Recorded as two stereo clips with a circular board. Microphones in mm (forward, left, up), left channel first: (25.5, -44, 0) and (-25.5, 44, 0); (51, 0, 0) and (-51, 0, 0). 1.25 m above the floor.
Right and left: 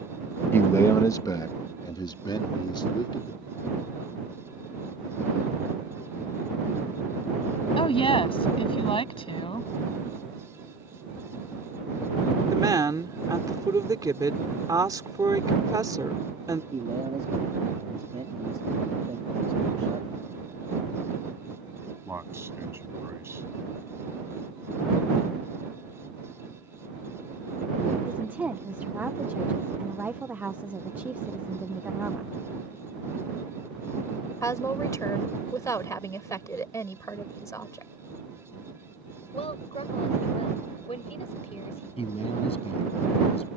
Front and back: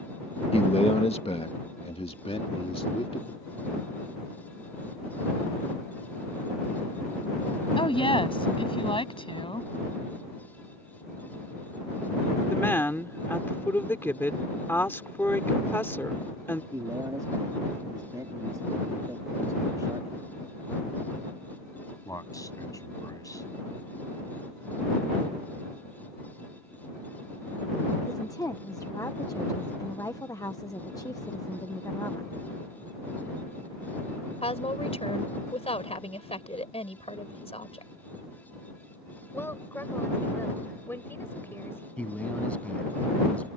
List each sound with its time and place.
0.5 s a man speaking: 10° left; by 3.4 s 20° right
7.8 s a woman speaking: 30° right
12.5 s a woman speaking: 70° left
16.7 s a man speaking: 125° left
22.1 s a man speaking: 55° left
28.1 s a woman speaking: 50° left
34.4 s a woman speaking: straight ahead
39.3 s a woman speaking: 70° right
42.0 s a man speaking: 75° right